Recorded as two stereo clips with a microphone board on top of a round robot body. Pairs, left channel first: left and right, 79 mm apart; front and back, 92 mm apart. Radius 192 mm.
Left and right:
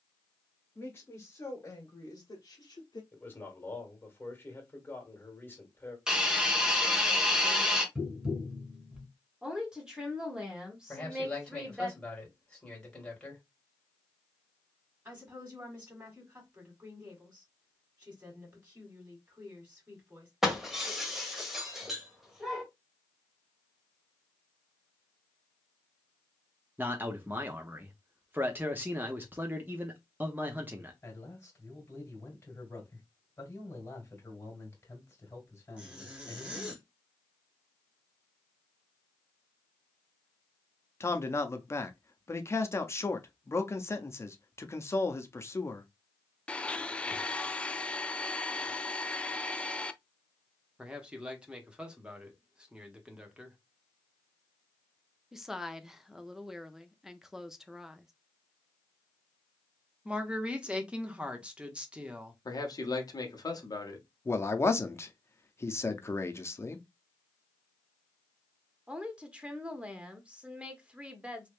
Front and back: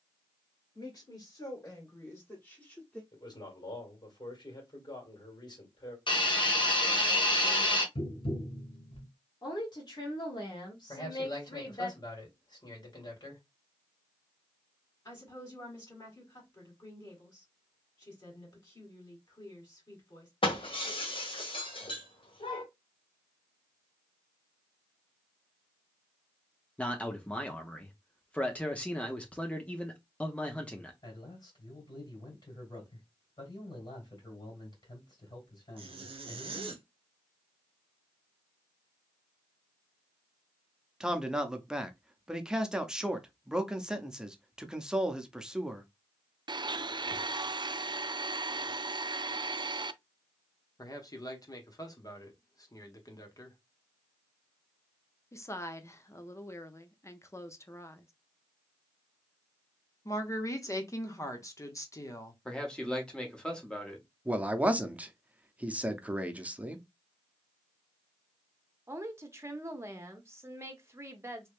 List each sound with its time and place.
0.8 s a woman speaking: 25° left, 2.5 m; by 3.0 s 75° left, 1.8 m
3.1 s a man speaking: 30° left, 2.5 m
6.1 s a hiss: 10° right, 1.5 m
8.0 s tapping: 10° right, 1.9 m
9.4 s a woman speaking: 10° right, 1.7 m
10.9 s a man speaking: 15° left, 2.5 m
15.1 s a woman speaking: 25° right, 2.5 m
20.4 s breaking glass: 5° right, 1.5 m
26.8 s a man speaking: 60° right, 0.9 m
31.0 s a man speaking: 30° left, 2.5 m
35.8 s a zipper: 165° right, 0.6 m
41.0 s a man speaking: 100° left, 0.9 m
46.5 s a blender: 165° left, 0.5 m
50.8 s a man speaking: 15° right, 1.4 m
55.3 s a woman speaking: 10° right, 0.9 m
60.0 s a woman speaking: 20° right, 1.2 m
62.5 s a man speaking: 75° left, 1.5 m
64.2 s a man speaking: 115° left, 0.9 m
68.9 s a woman speaking: 150° right, 1.1 m